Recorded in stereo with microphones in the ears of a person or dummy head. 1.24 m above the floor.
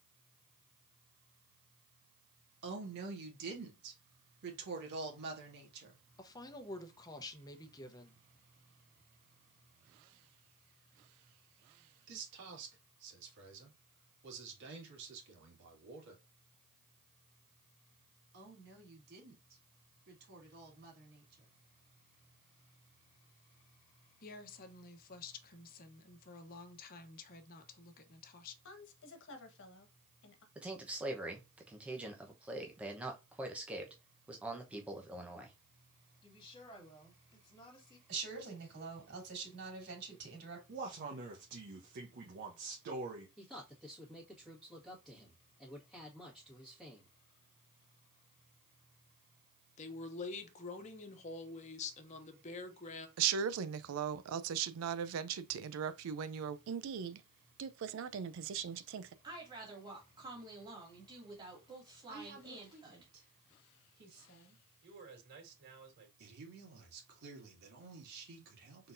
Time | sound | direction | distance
2.6 | a woman speaking | 60° right (ahead or behind) | 1.6 m
6.2 | a woman speaking | 25° left (ahead or behind) | 0.9 m
12.1 | a man speaking | 65° right (ahead or behind) | 2 m
18.3 | a woman speaking | 60° right (ahead or behind) | 3 m
24.2 | a woman speaking | 50° left (ahead or behind) | 1.0 m
28.6 | a woman speaking | 70° left (ahead or behind) | 1.3 m
30.6 | a man speaking | 5° right (ahead or behind) | 0.9 m
36.2 | a woman speaking | 25° left (ahead or behind) | 2 m
38.1 | a woman speaking | 60° right (ahead or behind) | 3 m
40.7 | a man speaking | 50° right (ahead or behind) | 1.0 m
43.4 | a man speaking | 5° left (ahead or behind) | 1.5 m
49.8 | a woman speaking | 40° left (ahead or behind) | 1.2 m
53.2 | a woman speaking | 75° right (ahead or behind) | 0.6 m
56.7 | a woman speaking | 65° right (ahead or behind) | 0.6 m
59.2 | a woman speaking | 25° right (ahead or behind) | 2.5 m
62.1 | a woman speaking | 55° right (ahead or behind) | 3 m
64.8 | a man speaking | 55° right (ahead or behind) | 2.5 m
66.2 | a man speaking | 55° right (ahead or behind) | 2 m